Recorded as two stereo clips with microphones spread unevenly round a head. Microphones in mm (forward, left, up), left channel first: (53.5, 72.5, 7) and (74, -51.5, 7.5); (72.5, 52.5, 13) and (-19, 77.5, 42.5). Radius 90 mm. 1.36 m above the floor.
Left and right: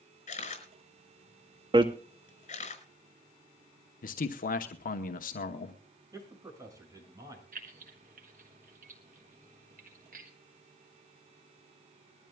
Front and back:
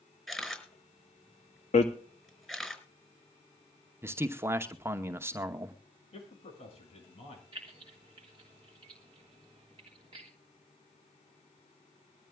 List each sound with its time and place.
0.3 s a camera shutter: 70° left, 5 m
1.7 s hammering: 30° right, 1.5 m
4.0 s a man speaking: 95° left, 0.9 m
6.1 s a man speaking: 15° right, 7 m
7.5 s keys jangling: 130° right, 1.4 m